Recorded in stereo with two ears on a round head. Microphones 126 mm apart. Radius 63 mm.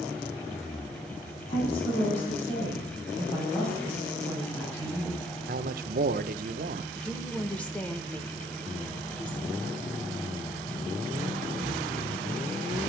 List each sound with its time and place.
1.5 s a woman speaking: 45° left (ahead or behind), 9.5 m
5.5 s a man speaking: 65° right (ahead or behind), 0.6 m
7.0 s a woman speaking: 10° left (ahead or behind), 1.1 m